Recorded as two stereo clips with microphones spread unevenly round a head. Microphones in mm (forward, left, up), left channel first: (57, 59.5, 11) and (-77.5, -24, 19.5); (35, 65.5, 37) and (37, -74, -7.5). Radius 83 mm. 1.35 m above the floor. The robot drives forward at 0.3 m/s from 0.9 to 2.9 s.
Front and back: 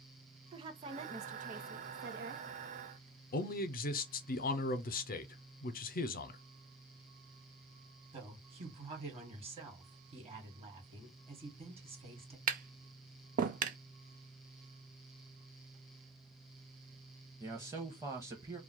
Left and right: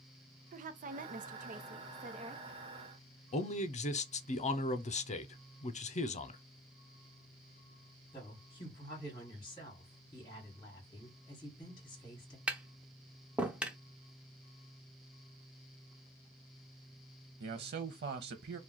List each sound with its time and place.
0.5 s a woman speaking: 85° right, 0.6 m; by 2.4 s 130° right, 0.7 m
3.3 s a man speaking: 45° left, 0.6 m
8.1 s a woman speaking: 160° left, 1.5 m
12.5 s tapping: 150° right, 0.5 m
17.4 s a man speaking: 75° right, 0.6 m